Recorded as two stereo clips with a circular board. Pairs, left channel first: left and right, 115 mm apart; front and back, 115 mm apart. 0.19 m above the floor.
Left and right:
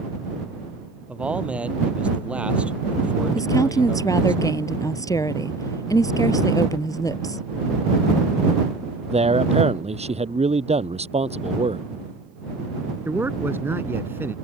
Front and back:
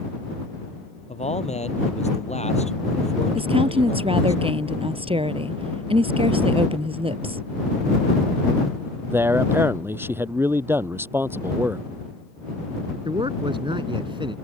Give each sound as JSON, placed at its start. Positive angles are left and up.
{"t": 1.1, "sound": "a man speaking", "azimuth_deg": -10}
{"t": 3.4, "sound": "a woman speaking", "azimuth_deg": 150}
{"t": 9.1, "sound": "a man speaking", "azimuth_deg": -110}
{"t": 13.1, "sound": "a man speaking", "azimuth_deg": -155}